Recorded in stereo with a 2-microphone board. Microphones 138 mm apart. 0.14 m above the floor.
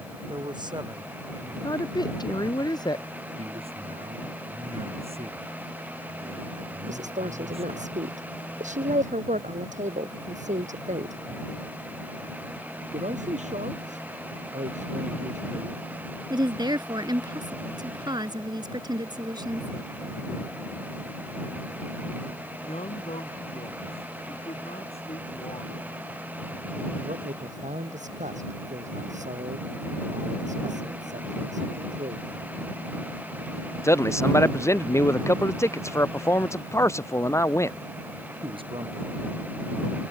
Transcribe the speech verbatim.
There was seven. Not a bit, dearie. What is it? Missus Thornton did not speak, but she laid her work on the table and seemed to think. Did I see sharks? I exclaimed hastily. It is therefore impossible to pause over these pretended solutions. Young though he was, he did not sleep long. What a profound disgust filled his soul while discussing subjects of the truth. Suddenly somebody presented me with a couple of tickets for a performance of Parsifal, and I went. He was grumpy.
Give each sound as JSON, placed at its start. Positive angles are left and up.
{"t": 0.3, "sound": "a man speaking", "side_deg": -35}
{"t": 1.6, "sound": "a woman speaking", "side_deg": 30}
{"t": 3.4, "sound": "a man speaking", "side_deg": -50}
{"t": 6.9, "sound": "a woman speaking", "side_deg": -70}
{"t": 12.9, "sound": "a man speaking", "side_deg": -70}
{"t": 16.3, "sound": "a woman speaking", "side_deg": -35}
{"t": 22.6, "sound": "a man speaking", "side_deg": 50}
{"t": 27.0, "sound": "a man speaking", "side_deg": -70}
{"t": 33.8, "sound": "a man speaking", "side_deg": 20}
{"t": 38.4, "sound": "a man speaking", "side_deg": -40}